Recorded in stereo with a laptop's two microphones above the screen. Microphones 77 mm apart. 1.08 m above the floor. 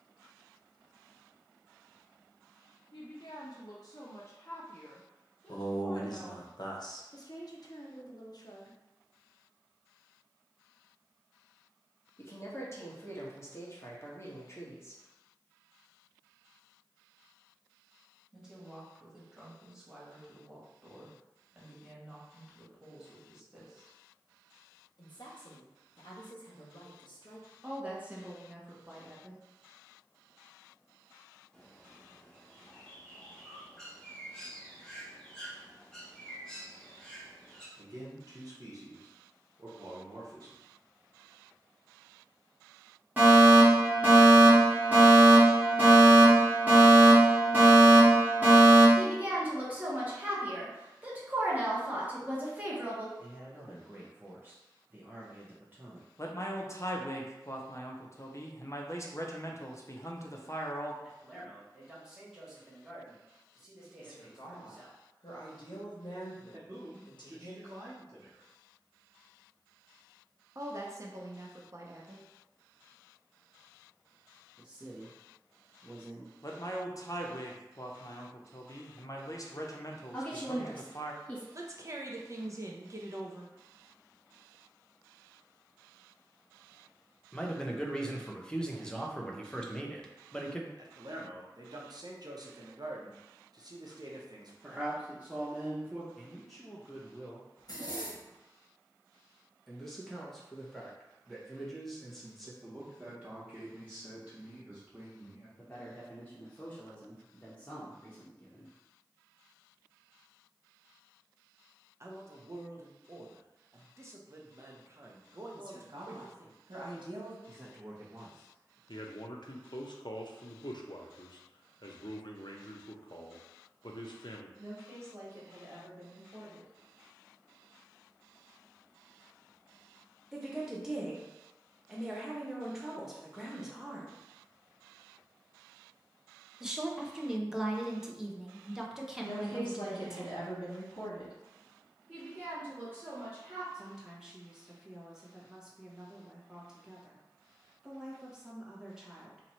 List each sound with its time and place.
2.9 s a woman speaking: 80° left, 0.8 m; by 6.5 s centre (ahead or behind), 1.9 m
5.5 s a man speaking: 60° left (ahead or behind), 0.8 m
7.1 s a woman speaking: 55° left (ahead or behind), 0.8 m
12.2 s a man speaking: 35° left (ahead or behind), 1.2 m
18.3 s a woman speaking: 10° right (ahead or behind), 1.9 m
25.0 s a woman speaking: 70° left (ahead or behind), 1.1 m
27.6 s a woman speaking: 20° right (ahead or behind), 1.3 m
31.5 s a bird: 10° left (ahead or behind), 1.4 m
37.8 s a man speaking: 50° right (ahead or behind), 1.2 m
43.2 s a fire alarm: 20° right (ahead or behind), 1.5 m
49.0 s a woman speaking: 20° right (ahead or behind), 1.4 m
53.2 s a man speaking: 25° right (ahead or behind), 0.9 m
56.2 s a man speaking: 40° left (ahead or behind), 0.7 m
61.0 s a man speaking: 10° right (ahead or behind), 1.9 m
64.0 s a woman speaking: 70° left (ahead or behind), 1.2 m
66.5 s a man speaking: 30° right (ahead or behind), 0.8 m
70.5 s a woman speaking: 40° right (ahead or behind), 0.6 m
74.6 s a man speaking: 15° right (ahead or behind), 0.7 m
76.4 s a man speaking: 45° left (ahead or behind), 0.6 m
80.1 s a woman speaking: 15° left (ahead or behind), 1.9 m
81.5 s a woman speaking: 40° right (ahead or behind), 0.8 m
87.3 s a man speaking: 10° left (ahead or behind), 0.8 m
90.8 s a man speaking: 55° right (ahead or behind), 0.8 m
94.6 s a man speaking: 15° right (ahead or behind), 0.7 m
96.2 s a man speaking: centre (ahead or behind), 0.7 m
97.6 s a zipper: 55° left (ahead or behind), 1.1 m
99.7 s a man speaking: centre (ahead or behind), 1.3 m
102.6 s a man speaking: 15° right (ahead or behind), 0.7 m
105.6 s a man speaking: 15° left (ahead or behind), 0.7 m
112.0 s a man speaking: 40° right (ahead or behind), 0.8 m
115.5 s a woman speaking: 80° right, 1.2 m
117.5 s a man speaking: 35° right (ahead or behind), 1.2 m
118.9 s a man speaking: 70° left (ahead or behind), 0.5 m
124.6 s a woman speaking: 35° right (ahead or behind), 1.1 m
130.3 s a woman speaking: 5° right (ahead or behind), 0.7 m
136.6 s a woman speaking: 10° right (ahead or behind), 0.8 m
139.2 s a woman speaking: 75° left (ahead or behind), 1.3 m
142.1 s a woman speaking: 15° right (ahead or behind), 1.6 m
143.7 s a woman speaking: 10° right (ahead or behind), 1.4 m